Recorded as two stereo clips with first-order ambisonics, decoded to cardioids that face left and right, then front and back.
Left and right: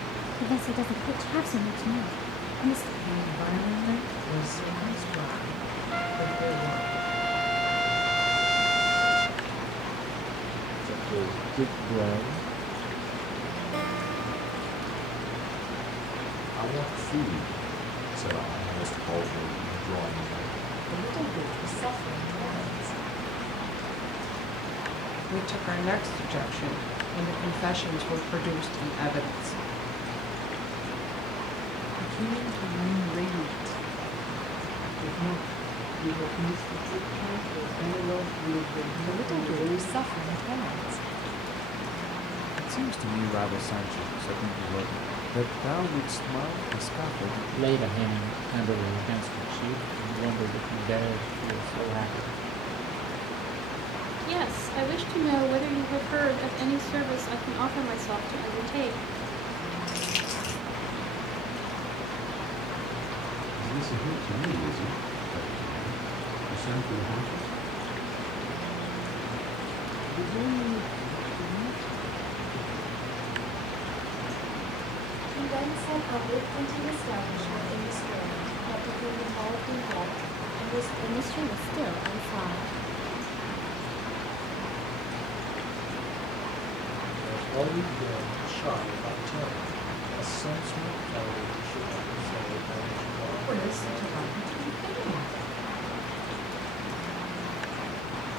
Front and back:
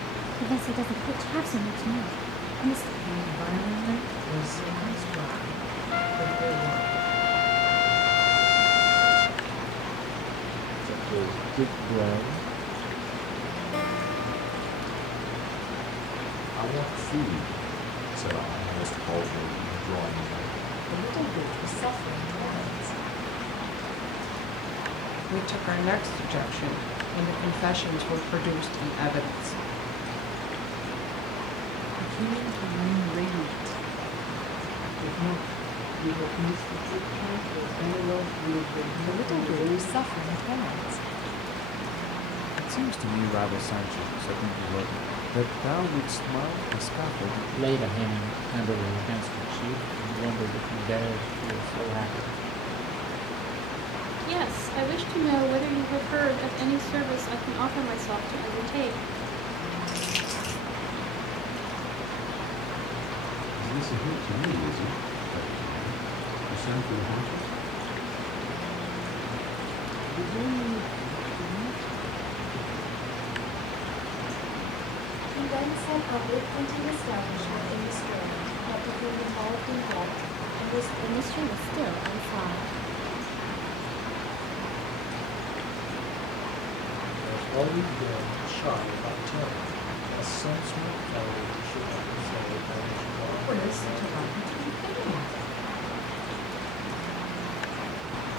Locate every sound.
0.4 s a woman speaking: 100° left, 0.5 m
3.0 s a woman speaking: 100° left, 1.8 m
5.9 s a trumpet: 5° right, 0.5 m
10.8 s a man speaking: 150° right, 0.8 m
13.7 s a guitar: straight ahead, 1.6 m
16.5 s a man speaking: 35° left, 1.7 m
20.9 s a woman speaking: 5° right, 1.7 m
25.3 s a woman speaking: 20° left, 1.7 m
32.0 s a woman speaking: 160° left, 1.0 m
35.0 s a woman speaking: 5° left, 3 m
39.1 s a woman speaking: 30° right, 0.6 m
42.6 s a man speaking: 35° left, 0.7 m
47.5 s a man speaking: 110° right, 0.8 m
54.3 s a woman speaking: 135° right, 1.2 m
59.9 s crumpling: 65° left, 2.5 m
63.6 s a man speaking: 30° right, 4.5 m
70.1 s a man speaking: 80° left, 0.9 m
75.3 s a woman speaking: 20° right, 4 m
81.0 s a woman speaking: 175° right, 0.6 m
87.2 s a man speaking: 15° left, 2 m
93.3 s a woman speaking: 30° right, 3 m